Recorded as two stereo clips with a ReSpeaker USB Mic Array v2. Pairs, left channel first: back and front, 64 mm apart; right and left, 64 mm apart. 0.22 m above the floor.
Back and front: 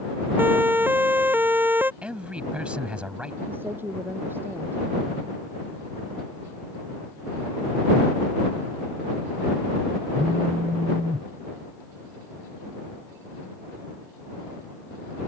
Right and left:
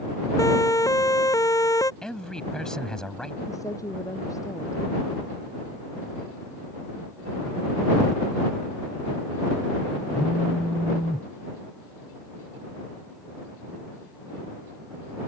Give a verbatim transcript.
Every person has a right. He said you would understand.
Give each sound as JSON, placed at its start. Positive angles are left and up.
{"t": 0.4, "sound": "a siren", "azimuth_deg": -60}
{"t": 2.0, "sound": "a man speaking", "azimuth_deg": -30}
{"t": 3.5, "sound": "a woman speaking", "azimuth_deg": -55}
{"t": 10.1, "sound": "a phone buzzing", "azimuth_deg": 10}